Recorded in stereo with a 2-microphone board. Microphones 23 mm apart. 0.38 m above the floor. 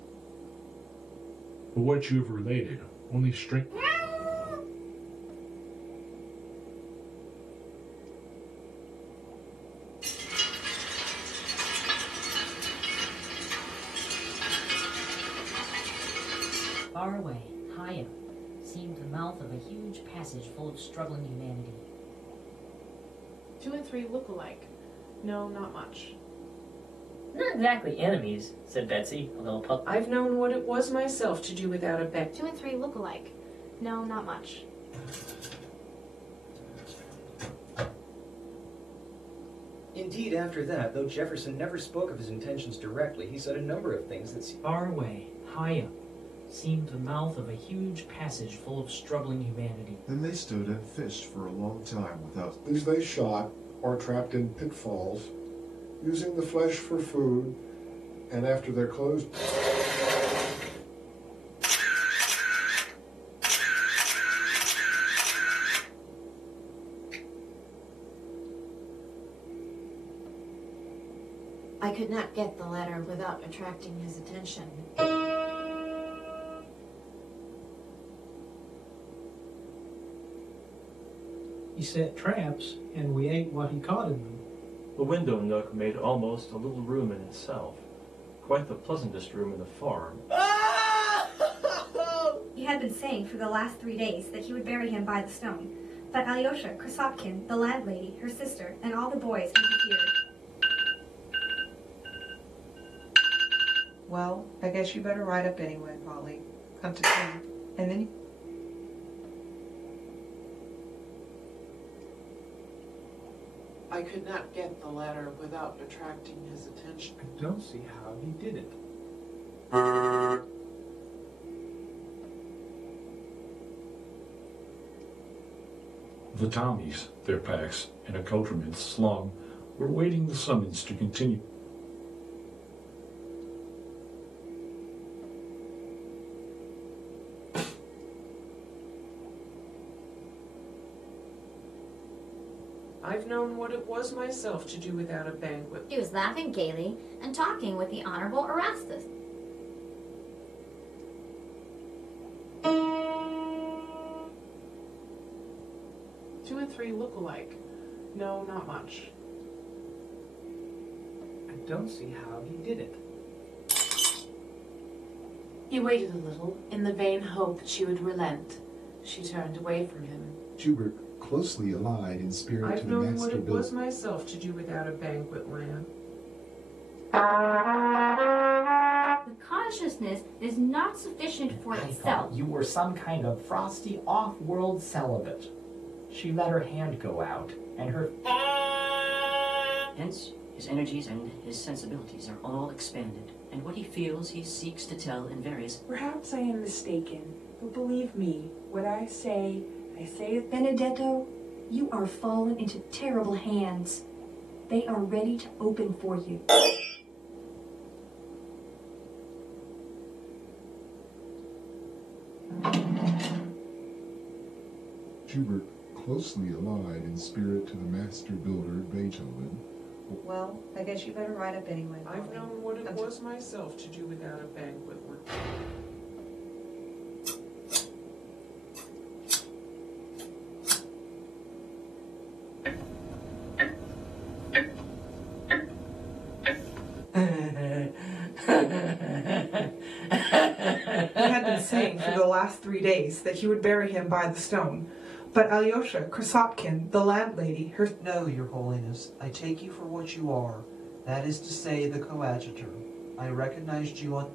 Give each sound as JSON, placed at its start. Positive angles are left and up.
{"t": 1.8, "sound": "a man speaking", "side_deg": -25, "distance_m": 1.1}
{"t": 3.7, "sound": "a cat meowing", "side_deg": -75, "distance_m": 1.6}
{"t": 10.0, "sound": "a chime", "side_deg": -45, "distance_m": 2.0}
{"t": 16.9, "sound": "a man speaking", "side_deg": 10, "distance_m": 1.7}
{"t": 23.6, "sound": "a woman speaking", "side_deg": -15, "distance_m": 1.0}
{"t": 27.3, "sound": "a man speaking", "side_deg": -50, "distance_m": 1.3}
{"t": 29.9, "sound": "a woman speaking", "side_deg": 25, "distance_m": 0.9}
{"t": 32.3, "sound": "a woman speaking", "side_deg": -10, "distance_m": 0.9}
{"t": 34.9, "sound": "a drawer", "side_deg": -55, "distance_m": 1.6}
{"t": 40.0, "sound": "a man speaking", "side_deg": -40, "distance_m": 1.0}
{"t": 44.6, "sound": "a man speaking", "side_deg": -20, "distance_m": 1.2}
{"t": 50.1, "sound": "a man speaking", "side_deg": 15, "distance_m": 1.3}
{"t": 52.6, "sound": "a man speaking", "side_deg": -5, "distance_m": 1.6}
{"t": 59.3, "sound": "a sliding door", "side_deg": 15, "distance_m": 0.8}
{"t": 61.6, "sound": "a camera shutter", "side_deg": -5, "distance_m": 0.8}
{"t": 67.1, "sound": "a finger snap", "side_deg": -40, "distance_m": 1.9}
{"t": 71.8, "sound": "a woman speaking", "side_deg": -30, "distance_m": 1.2}
{"t": 75.0, "sound": "a piano", "side_deg": -40, "distance_m": 2.0}
{"t": 81.8, "sound": "a man speaking", "side_deg": -15, "distance_m": 1.3}
{"t": 85.0, "sound": "a man speaking", "side_deg": -40, "distance_m": 1.1}
{"t": 90.3, "sound": "crying", "side_deg": 45, "distance_m": 0.6}
{"t": 92.6, "sound": "a woman speaking", "side_deg": -30, "distance_m": 1.8}
{"t": 99.5, "sound": "an alarm", "side_deg": -20, "distance_m": 1.2}
{"t": 104.1, "sound": "a woman speaking", "side_deg": 0, "distance_m": 1.1}
{"t": 107.0, "sound": "a clap", "side_deg": -25, "distance_m": 1.6}
{"t": 113.9, "sound": "a woman speaking", "side_deg": -50, "distance_m": 1.6}
{"t": 117.2, "sound": "a man speaking", "side_deg": -25, "distance_m": 1.4}
{"t": 119.7, "sound": "typing on a keyboard", "side_deg": -50, "distance_m": 0.6}
{"t": 126.3, "sound": "a man speaking", "side_deg": -30, "distance_m": 1.1}
{"t": 137.6, "sound": "a snare drum", "side_deg": -10, "distance_m": 0.9}
{"t": 143.0, "sound": "a woman speaking", "side_deg": -15, "distance_m": 0.9}
{"t": 145.9, "sound": "a woman speaking", "side_deg": -5, "distance_m": 0.9}
{"t": 152.6, "sound": "a piano", "side_deg": -5, "distance_m": 0.8}
{"t": 156.4, "sound": "a woman speaking", "side_deg": -55, "distance_m": 1.7}
{"t": 161.5, "sound": "a man speaking", "side_deg": 15, "distance_m": 0.8}
{"t": 163.7, "sound": "a clink", "side_deg": 10, "distance_m": 0.7}
{"t": 165.7, "sound": "a woman speaking", "side_deg": -25, "distance_m": 1.4}
{"t": 170.6, "sound": "a man speaking", "side_deg": 5, "distance_m": 1.7}
{"t": 172.6, "sound": "a woman speaking", "side_deg": -55, "distance_m": 2.0}
{"t": 177.1, "sound": "a trumpet", "side_deg": 5, "distance_m": 0.9}
{"t": 179.3, "sound": "a woman speaking", "side_deg": -35, "distance_m": 1.0}
{"t": 181.5, "sound": "a man speaking", "side_deg": 25, "distance_m": 1.4}
{"t": 188.2, "sound": "singing", "side_deg": 35, "distance_m": 0.9}
{"t": 190.0, "sound": "a man speaking", "side_deg": 15, "distance_m": 1.2}
{"t": 195.9, "sound": "a woman speaking", "side_deg": -50, "distance_m": 1.7}
{"t": 200.5, "sound": "a woman speaking", "side_deg": 35, "distance_m": 1.6}
{"t": 206.5, "sound": "a piano", "side_deg": 40, "distance_m": 0.7}
{"t": 212.5, "sound": "a drawer", "side_deg": -15, "distance_m": 0.8}
{"t": 215.3, "sound": "a man speaking", "side_deg": -35, "distance_m": 1.5}
{"t": 220.2, "sound": "a woman speaking", "side_deg": -45, "distance_m": 1.1}
{"t": 222.1, "sound": "a woman speaking", "side_deg": -15, "distance_m": 0.9}
{"t": 225.3, "sound": "an explosion", "side_deg": -25, "distance_m": 1.3}
{"t": 227.3, "sound": "scissors", "side_deg": 35, "distance_m": 0.8}
{"t": 232.7, "sound": "ticking", "side_deg": 25, "distance_m": 0.6}
{"t": 237.1, "sound": "laughter", "side_deg": 10, "distance_m": 1.6}
{"t": 241.2, "sound": "a woman speaking", "side_deg": -15, "distance_m": 1.1}
{"t": 248.0, "sound": "a woman speaking", "side_deg": -45, "distance_m": 1.9}